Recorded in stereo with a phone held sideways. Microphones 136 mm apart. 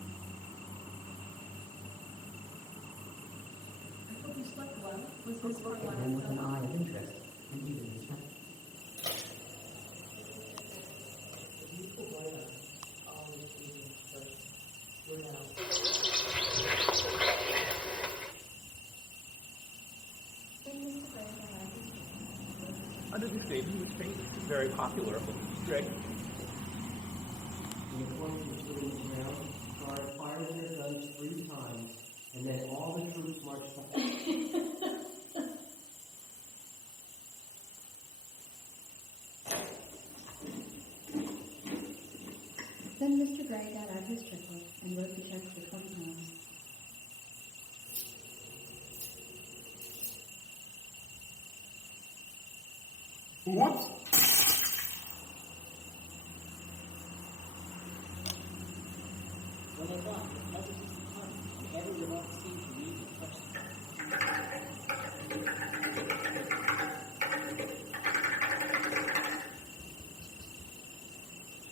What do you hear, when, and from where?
4.1 s a woman speaking: 55° right (ahead or behind), 6.5 m
5.4 s a man speaking: 70° right (ahead or behind), 6.5 m
9.0 s dishes clattering: 30° right (ahead or behind), 3.5 m
11.6 s a woman speaking: 55° right (ahead or behind), 5.5 m
15.6 s a bird: 10° right (ahead or behind), 1.1 m
20.6 s a woman speaking: 25° left (ahead or behind), 4 m
23.1 s a woman speaking: 15° right (ahead or behind), 0.8 m
27.9 s a man speaking: 15° right (ahead or behind), 7.5 m
33.9 s a giggle: 45° right (ahead or behind), 5 m
39.5 s chewing: 60° right (ahead or behind), 4 m
43.0 s a woman speaking: 75° right (ahead or behind), 1.7 m
47.9 s cutlery clinking: 65° right (ahead or behind), 2.5 m
53.5 s breaking glass: 20° left (ahead or behind), 1.3 m
58.2 s a camera shutter: 55° left (ahead or behind), 0.6 m
59.8 s a man speaking: 50° right (ahead or behind), 2.5 m
63.5 s typing on a keyboard: 80° right, 4 m
69.5 s tapping: 30° right (ahead or behind), 0.7 m